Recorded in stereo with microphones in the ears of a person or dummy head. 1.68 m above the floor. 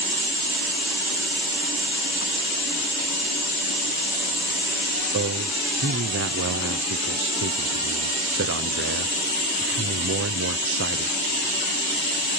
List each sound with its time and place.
5.1 s a man speaking: 60° right (ahead or behind)